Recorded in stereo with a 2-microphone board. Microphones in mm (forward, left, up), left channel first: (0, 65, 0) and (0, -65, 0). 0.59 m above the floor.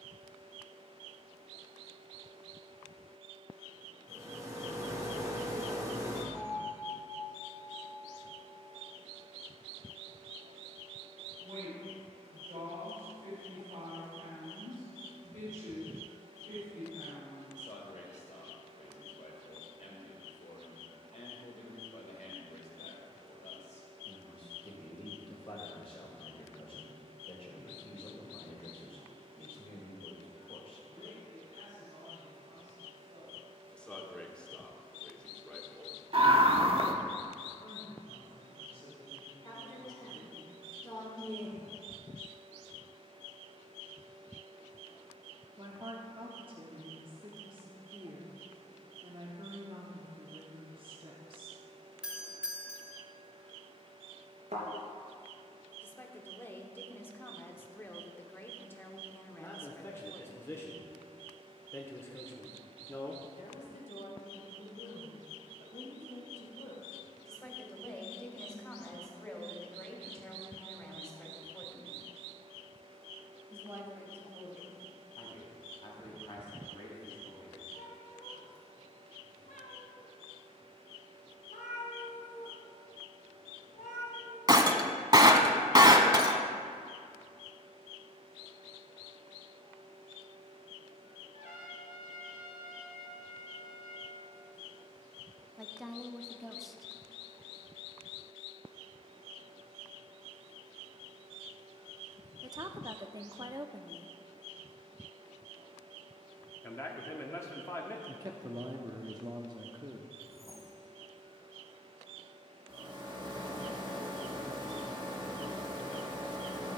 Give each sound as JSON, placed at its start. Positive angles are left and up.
{"t": 4.1, "sound": "a rattle", "side_deg": -25, "distance_m": 1.8}
{"t": 6.3, "sound": "a bell", "side_deg": 20, "distance_m": 1.3}
{"t": 11.4, "sound": "a woman speaking", "side_deg": -65, "distance_m": 4.0}
{"t": 17.5, "sound": "a man speaking", "side_deg": 65, "distance_m": 2.5}
{"t": 24.1, "sound": "a man speaking", "side_deg": 45, "distance_m": 2.0}
{"t": 30.8, "sound": "a man speaking", "side_deg": -65, "distance_m": 4.5}
{"t": 33.7, "sound": "a man speaking", "side_deg": 10, "distance_m": 1.5}
{"t": 36.1, "sound": "a scream", "side_deg": -45, "distance_m": 1.3}
{"t": 37.6, "sound": "a woman speaking", "side_deg": 45, "distance_m": 2.5}
{"t": 39.4, "sound": "a woman speaking", "side_deg": 30, "distance_m": 4.0}
{"t": 45.6, "sound": "a woman speaking", "side_deg": -40, "distance_m": 1.1}
{"t": 52.0, "sound": "a doorbell", "side_deg": -5, "distance_m": 1.3}
{"t": 54.5, "sound": "a thud", "side_deg": -60, "distance_m": 3.0}
{"t": 55.8, "sound": "a woman speaking", "side_deg": 15, "distance_m": 1.2}
{"t": 59.4, "sound": "a man speaking", "side_deg": 20, "distance_m": 1.3}
{"t": 63.4, "sound": "a woman speaking", "side_deg": 70, "distance_m": 3.0}
{"t": 67.2, "sound": "a woman speaking", "side_deg": 20, "distance_m": 2.5}
{"t": 73.5, "sound": "a woman speaking", "side_deg": -20, "distance_m": 3.0}
{"t": 75.2, "sound": "a man speaking", "side_deg": 45, "distance_m": 4.0}
{"t": 77.7, "sound": "a cat meowing", "side_deg": 75, "distance_m": 2.5}
{"t": 84.5, "sound": "breaking glass", "side_deg": -35, "distance_m": 0.8}
{"t": 91.3, "sound": "a trumpet", "side_deg": 75, "distance_m": 1.7}
{"t": 95.6, "sound": "a woman speaking", "side_deg": 0, "distance_m": 0.7}
{"t": 102.4, "sound": "a woman speaking", "side_deg": -30, "distance_m": 0.6}
{"t": 106.6, "sound": "a man speaking", "side_deg": 20, "distance_m": 1.0}
{"t": 108.1, "sound": "a man speaking", "side_deg": -30, "distance_m": 0.7}
{"t": 110.2, "sound": "a whoosh", "side_deg": 0, "distance_m": 1.3}
{"t": 112.7, "sound": "a rattle", "side_deg": -35, "distance_m": 1.5}